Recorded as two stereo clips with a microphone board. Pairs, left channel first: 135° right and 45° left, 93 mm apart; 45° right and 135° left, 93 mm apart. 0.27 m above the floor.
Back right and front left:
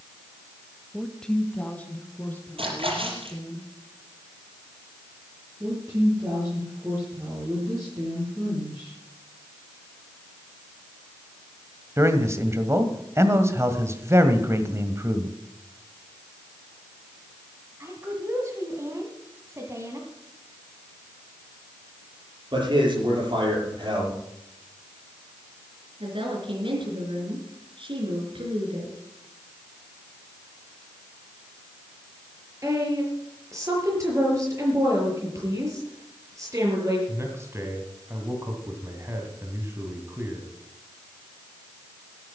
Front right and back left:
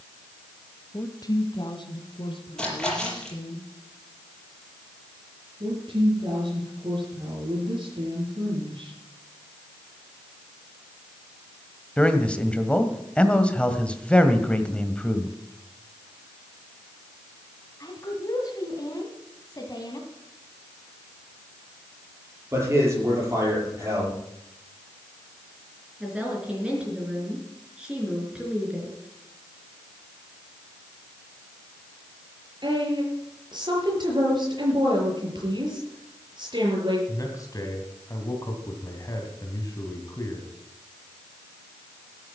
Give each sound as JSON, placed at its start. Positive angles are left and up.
{"t": 0.9, "sound": "a woman speaking", "azimuth_deg": -45, "distance_m": 1.1}
{"t": 2.6, "sound": "a splash", "azimuth_deg": 35, "distance_m": 5.5}
{"t": 5.6, "sound": "a woman speaking", "azimuth_deg": 100, "distance_m": 7.0}
{"t": 12.0, "sound": "a man speaking", "azimuth_deg": 25, "distance_m": 1.6}
{"t": 17.8, "sound": "a woman speaking", "azimuth_deg": -5, "distance_m": 2.0}
{"t": 22.5, "sound": "a man speaking", "azimuth_deg": 75, "distance_m": 8.0}
{"t": 26.0, "sound": "a woman speaking", "azimuth_deg": 55, "distance_m": 4.0}
{"t": 32.6, "sound": "a woman speaking", "azimuth_deg": 100, "distance_m": 6.5}
{"t": 37.1, "sound": "a man speaking", "azimuth_deg": -5, "distance_m": 2.0}